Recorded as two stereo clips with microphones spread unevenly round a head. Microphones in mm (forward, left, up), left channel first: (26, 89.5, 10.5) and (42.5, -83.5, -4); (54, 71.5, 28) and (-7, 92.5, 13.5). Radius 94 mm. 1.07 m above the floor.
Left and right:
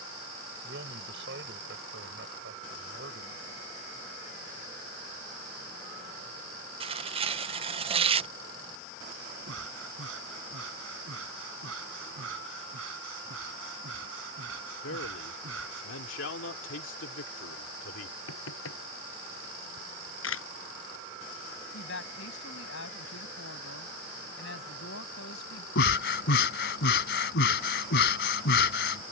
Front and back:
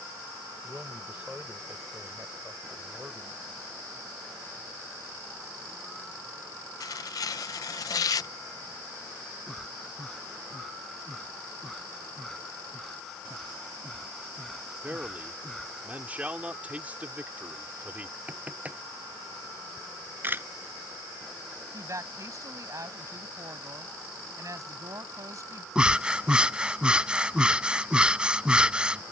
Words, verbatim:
Then decided that perhaps after boarding Verily, man shall not taste of victory till he... He backed hastily out into the corridor, and as the door closed behind him...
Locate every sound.
0.6 s a man speaking: 120° right
6.8 s tearing paper: 45° right
9.5 s breathing: 105° right
14.8 s a man speaking: 95° left
18.3 s knocking: 95° left
19.8 s a camera shutter: 100° left
21.7 s a woman speaking: 125° left
25.8 s breathing: 80° left